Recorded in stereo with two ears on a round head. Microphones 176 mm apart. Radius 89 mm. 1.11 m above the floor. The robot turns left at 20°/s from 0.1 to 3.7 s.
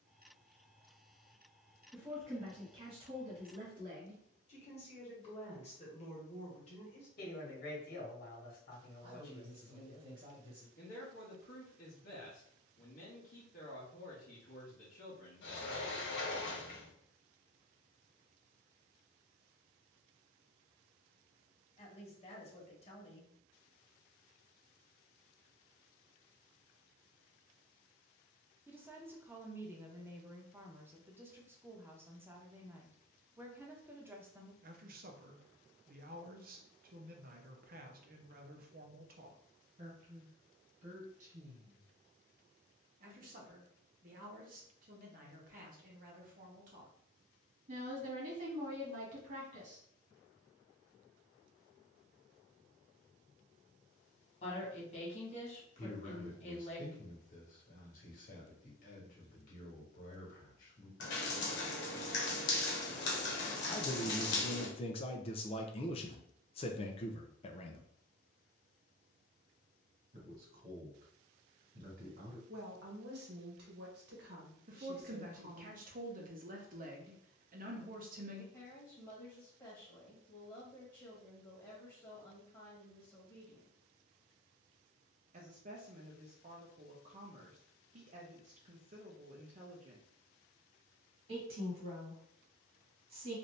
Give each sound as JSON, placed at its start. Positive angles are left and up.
{"t": 1.9, "sound": "a woman speaking", "azimuth_deg": -5, "distance_m": 1.6}
{"t": 4.5, "sound": "a woman speaking", "side_deg": 35, "distance_m": 1.4}
{"t": 7.2, "sound": "a man speaking", "side_deg": 50, "distance_m": 1.3}
{"t": 9.0, "sound": "a man speaking", "side_deg": -35, "distance_m": 1.5}
{"t": 10.8, "sound": "a man speaking", "side_deg": 40, "distance_m": 0.9}
{"t": 15.4, "sound": "a sliding door", "side_deg": 65, "distance_m": 1.2}
{"t": 21.8, "sound": "a woman speaking", "side_deg": 35, "distance_m": 1.2}
{"t": 28.7, "sound": "a woman speaking", "side_deg": -10, "distance_m": 0.8}
{"t": 34.6, "sound": "a man speaking", "side_deg": -45, "distance_m": 0.6}
{"t": 39.8, "sound": "a woman speaking", "side_deg": -40, "distance_m": 1.5}
{"t": 43.0, "sound": "a man speaking", "side_deg": -40, "distance_m": 1.0}
{"t": 47.7, "sound": "a woman speaking", "side_deg": -35, "distance_m": 1.6}
{"t": 54.4, "sound": "a woman speaking", "side_deg": 35, "distance_m": 1.4}
{"t": 55.8, "sound": "a man speaking", "side_deg": 40, "distance_m": 1.4}
{"t": 61.0, "sound": "dripping", "side_deg": 60, "distance_m": 1.1}
{"t": 63.7, "sound": "a man speaking", "side_deg": 30, "distance_m": 0.5}
{"t": 70.1, "sound": "a man speaking", "side_deg": -45, "distance_m": 1.4}
{"t": 72.5, "sound": "a woman speaking", "side_deg": -55, "distance_m": 1.1}
{"t": 74.7, "sound": "a woman speaking", "side_deg": -45, "distance_m": 0.8}
{"t": 78.5, "sound": "a woman speaking", "side_deg": 15, "distance_m": 1.2}
{"t": 85.3, "sound": "a woman speaking", "side_deg": -40, "distance_m": 0.6}
{"t": 91.3, "sound": "a woman speaking", "side_deg": -35, "distance_m": 1.5}